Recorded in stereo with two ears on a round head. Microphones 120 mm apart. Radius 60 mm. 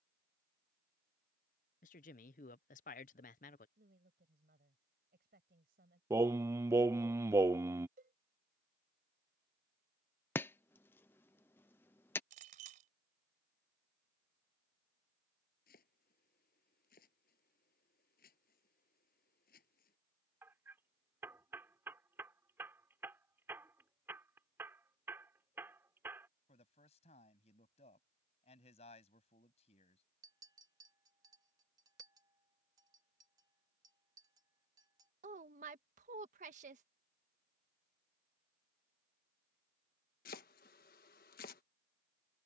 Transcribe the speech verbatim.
Mister Jimmy, who a aspired to the mathematical Louis looked at his mother, expecting some Boom, boom, boom. For the first time, he looked up, and his eyes were full of tears. Oh, my poor precious.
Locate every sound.
1.8 s a man speaking: 65° left (ahead or behind)
3.8 s a woman speaking: 80° right
6.1 s singing: 20° right (ahead or behind)
8.0 s a cowbell: 65° right (ahead or behind)
10.3 s chopping: 15° left (ahead or behind)
12.3 s a clink: 60° right (ahead or behind)
15.7 s chopping: 75° left (ahead or behind)
20.4 s hammering: 15° right (ahead or behind)
26.5 s a man speaking: 50° left (ahead or behind)
30.2 s a clink: 30° right (ahead or behind)
35.2 s a woman speaking: 60° right (ahead or behind)
40.2 s chopping: 75° left (ahead or behind)